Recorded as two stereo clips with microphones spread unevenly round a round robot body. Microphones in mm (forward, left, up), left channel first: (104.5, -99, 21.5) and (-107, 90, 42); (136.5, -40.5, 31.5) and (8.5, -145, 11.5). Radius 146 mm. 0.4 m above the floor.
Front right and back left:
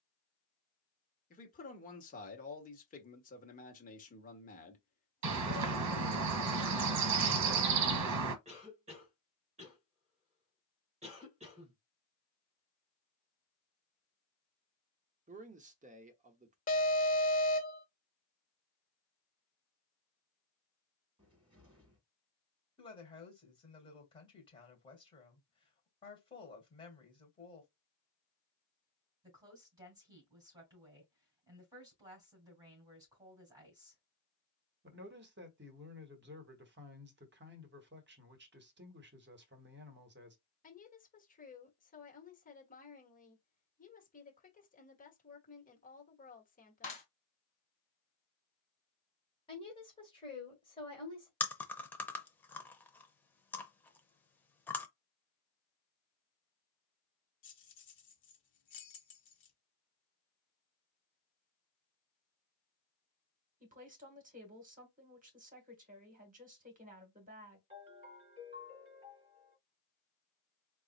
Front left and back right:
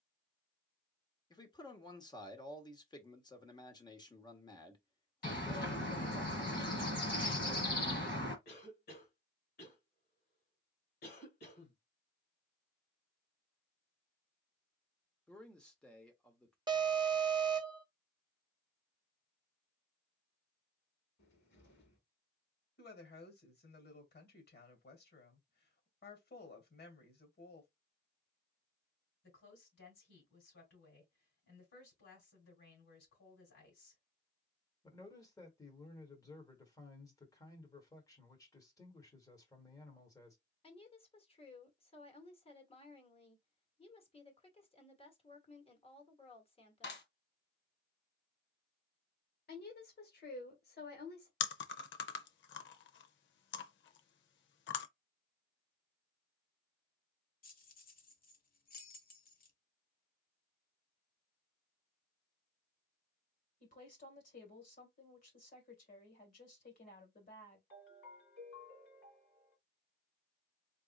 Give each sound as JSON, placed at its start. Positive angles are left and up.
{"t": 1.3, "sound": "a man speaking", "azimuth_deg": -20, "distance_m": 1.2}
{"t": 5.2, "sound": "a bird", "azimuth_deg": 100, "distance_m": 1.0}
{"t": 8.4, "sound": "a cough", "azimuth_deg": 70, "distance_m": 2.0}
{"t": 15.3, "sound": "a man speaking", "azimuth_deg": 135, "distance_m": 0.8}
{"t": 16.7, "sound": "an alarm", "azimuth_deg": -90, "distance_m": 0.9}
{"t": 21.2, "sound": "a cupboard door", "azimuth_deg": 65, "distance_m": 2.5}
{"t": 22.8, "sound": "a woman speaking", "azimuth_deg": 30, "distance_m": 2.5}
{"t": 29.2, "sound": "a woman speaking", "azimuth_deg": 60, "distance_m": 3.0}
{"t": 34.8, "sound": "a man speaking", "azimuth_deg": 110, "distance_m": 1.2}
{"t": 40.6, "sound": "a woman speaking", "azimuth_deg": -5, "distance_m": 1.5}
{"t": 46.8, "sound": "a clap", "azimuth_deg": 25, "distance_m": 2.5}
{"t": 49.5, "sound": "a woman speaking", "azimuth_deg": 25, "distance_m": 1.9}
{"t": 51.4, "sound": "chewing", "azimuth_deg": 40, "distance_m": 0.6}
{"t": 57.4, "sound": "keys jangling", "azimuth_deg": 5, "distance_m": 1.2}
{"t": 63.6, "sound": "a woman speaking", "azimuth_deg": 80, "distance_m": 1.7}
{"t": 67.7, "sound": "a ringtone", "azimuth_deg": 65, "distance_m": 3.0}